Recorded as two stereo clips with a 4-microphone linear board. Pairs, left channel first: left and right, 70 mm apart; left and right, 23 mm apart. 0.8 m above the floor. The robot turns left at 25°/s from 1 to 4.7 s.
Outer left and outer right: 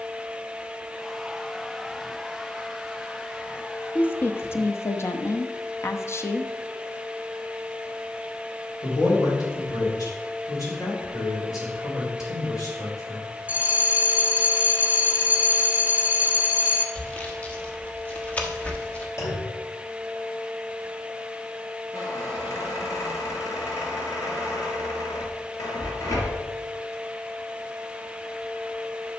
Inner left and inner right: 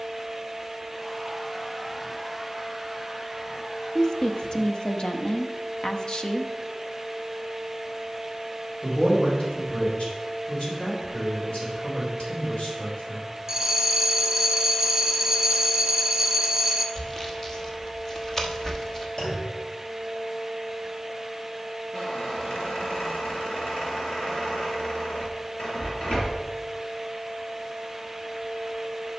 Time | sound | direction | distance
4.0 | a woman speaking | 25° left (ahead or behind) | 0.7 m
8.8 | a man speaking | 55° left (ahead or behind) | 3 m
13.5 | a bell | 20° right (ahead or behind) | 0.6 m
16.9 | sawing | 20° left (ahead or behind) | 1.0 m
19.2 | a clunk | 45° left (ahead or behind) | 2.0 m
21.9 | a squeak | 55° left (ahead or behind) | 3 m